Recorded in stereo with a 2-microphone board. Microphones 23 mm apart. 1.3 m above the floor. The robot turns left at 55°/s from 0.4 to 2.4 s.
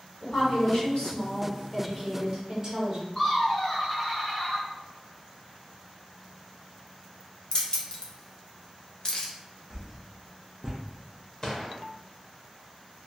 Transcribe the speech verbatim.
The population was small, educated, intelligent.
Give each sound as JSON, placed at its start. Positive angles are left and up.
{"t": 0.2, "sound": "a woman speaking", "azimuth_deg": 85, "distance_m": 1.2}
{"t": 3.1, "sound": "laughter", "side_deg": 25, "distance_m": 1.5}
{"t": 7.5, "sound": "keys jangling", "side_deg": 40, "distance_m": 0.6}
{"t": 9.7, "sound": "a whoosh", "side_deg": -25, "distance_m": 0.6}
{"t": 11.4, "sound": "a gunshot", "side_deg": 20, "distance_m": 0.7}